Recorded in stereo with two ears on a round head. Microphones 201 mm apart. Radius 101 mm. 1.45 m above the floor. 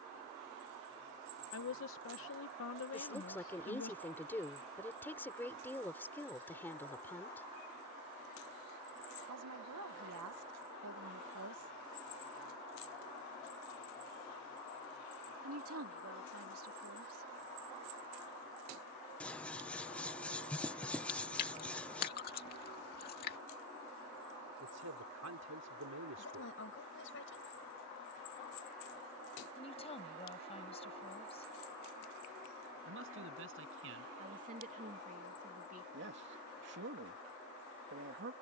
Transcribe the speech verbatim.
I was especially fond of this animals. This looks like an easy thing to do, but it takes a great deal of skill to handle a punt. How's my girl? He asked, holding her close. Can you tell me about a time, Mister Phillips? It said the contents of the manuscript. That's my uncle who's writing. Can you tell me where I'll find Mister Forbes? I must do the best I can. I will send it home for you, said the thief. Yes, surely. But Aunt Harper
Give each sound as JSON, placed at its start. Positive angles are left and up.
{"t": 1.5, "sound": "a woman speaking", "side_deg": 65}
{"t": 2.9, "sound": "a woman speaking", "side_deg": 10}
{"t": 9.3, "sound": "a woman speaking", "side_deg": -80}
{"t": 15.4, "sound": "a woman speaking", "side_deg": -75}
{"t": 19.2, "sound": "scissors", "side_deg": 5}
{"t": 21.1, "sound": "chewing", "side_deg": 45}
{"t": 24.6, "sound": "a man speaking", "side_deg": -85}
{"t": 26.2, "sound": "a woman speaking", "side_deg": 60}
{"t": 29.6, "sound": "a woman speaking", "side_deg": 30}
{"t": 32.9, "sound": "a man speaking", "side_deg": -60}
{"t": 34.2, "sound": "a woman speaking", "side_deg": -35}
{"t": 35.9, "sound": "a man speaking", "side_deg": -55}